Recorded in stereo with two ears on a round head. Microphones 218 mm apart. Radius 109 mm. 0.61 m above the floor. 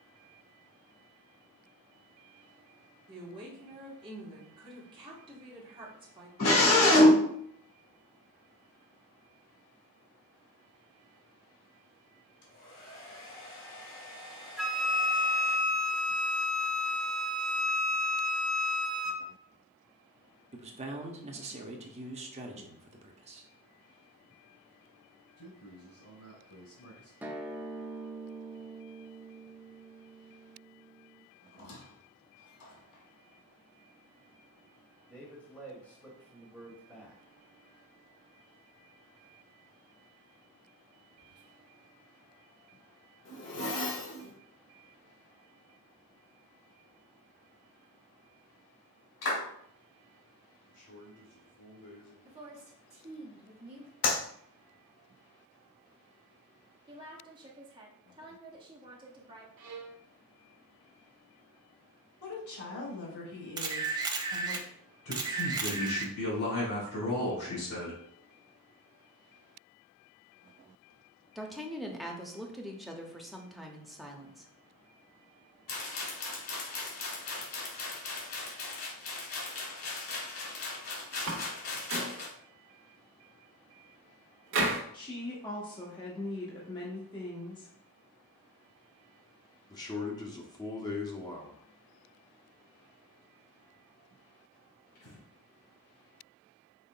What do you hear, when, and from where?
3.1 s a woman speaking: 20° right (ahead or behind), 1.1 m
6.4 s a scream: 60° left (ahead or behind), 2.5 m
12.4 s a hair dryer: 55° left (ahead or behind), 1.9 m
14.6 s a flute: centre (ahead or behind), 0.6 m
20.5 s a man speaking: 25° right (ahead or behind), 0.7 m
25.4 s a man speaking: 70° left (ahead or behind), 2.5 m
27.2 s a guitar: 5° right (ahead or behind), 0.5 m
31.5 s a squeak: 65° left (ahead or behind), 1.8 m
35.1 s a man speaking: 5° left (ahead or behind), 1.6 m
41.1 s whispering: 20° right (ahead or behind), 1.2 m
43.2 s a zipper: 80° left, 2.5 m
49.2 s a clap: 70° left (ahead or behind), 2.5 m
50.7 s a man speaking: 70° left (ahead or behind), 2.5 m
52.2 s a woman speaking: 25° right (ahead or behind), 0.9 m
54.0 s a clap: 70° left (ahead or behind), 1.5 m
56.9 s a woman speaking: 20° right (ahead or behind), 0.7 m
59.6 s a violin: 80° right, 0.8 m
62.2 s a woman speaking: 70° left (ahead or behind), 3 m
63.6 s a camera shutter: 20° right (ahead or behind), 0.5 m
65.0 s a man speaking: 65° left (ahead or behind), 3 m
71.3 s a woman speaking: centre (ahead or behind), 0.6 m
75.7 s a rattle: 65° left (ahead or behind), 1.9 m
81.3 s a door slam: 55° right (ahead or behind), 1.0 m
84.9 s a woman speaking: 20° left (ahead or behind), 0.8 m
89.7 s a man speaking: 15° left (ahead or behind), 0.7 m
95.0 s breathing: 80° left, 3 m